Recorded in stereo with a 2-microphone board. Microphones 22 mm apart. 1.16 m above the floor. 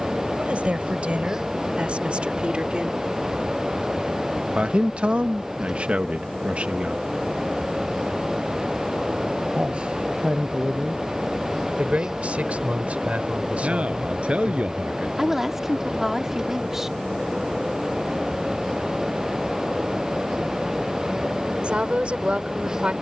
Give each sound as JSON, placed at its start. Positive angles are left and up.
{"t": 0.4, "sound": "a woman speaking", "side_deg": -65}
{"t": 4.5, "sound": "a man speaking", "side_deg": -60}
{"t": 9.6, "sound": "a man speaking", "side_deg": -55}
{"t": 11.8, "sound": "a man speaking", "side_deg": -80}
{"t": 13.6, "sound": "a man speaking", "side_deg": -60}
{"t": 15.2, "sound": "a woman speaking", "side_deg": -20}
{"t": 21.6, "sound": "a woman speaking", "side_deg": -65}